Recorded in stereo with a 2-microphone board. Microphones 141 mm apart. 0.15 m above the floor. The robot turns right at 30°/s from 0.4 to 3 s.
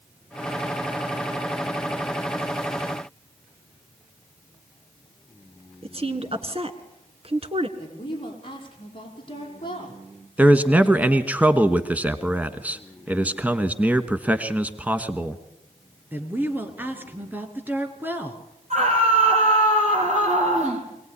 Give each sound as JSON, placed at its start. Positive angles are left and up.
{"t": 5.8, "sound": "a woman speaking", "side_deg": -45, "distance_m": 1.9}
{"t": 7.8, "sound": "a woman speaking", "side_deg": 40, "distance_m": 6.0}
{"t": 10.4, "sound": "a man speaking", "side_deg": -10, "distance_m": 1.2}
{"t": 16.1, "sound": "a woman speaking", "side_deg": -15, "distance_m": 2.5}
{"t": 18.7, "sound": "a scream", "side_deg": -55, "distance_m": 6.0}